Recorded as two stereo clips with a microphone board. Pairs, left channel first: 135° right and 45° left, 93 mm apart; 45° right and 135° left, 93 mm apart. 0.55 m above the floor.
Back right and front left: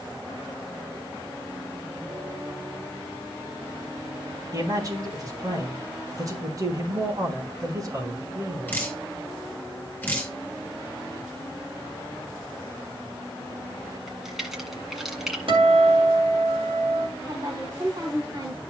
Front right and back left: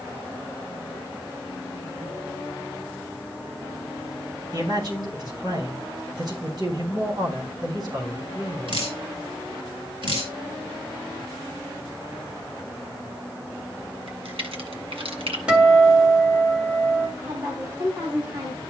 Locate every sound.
4.5 s a man speaking: 95° left, 4.5 m
8.7 s dripping: 150° left, 5.5 m
14.1 s a crack: 130° left, 1.9 m
15.5 s a guitar: 55° left, 3.5 m
17.2 s a woman speaking: 90° left, 3.5 m